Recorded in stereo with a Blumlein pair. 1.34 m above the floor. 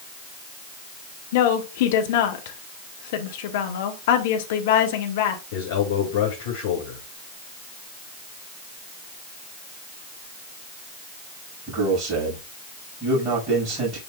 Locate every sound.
1.3 s a woman speaking: 55° left, 1.5 m
5.5 s a man speaking: 55° left, 2.5 m
11.7 s a man speaking: 20° right, 6.5 m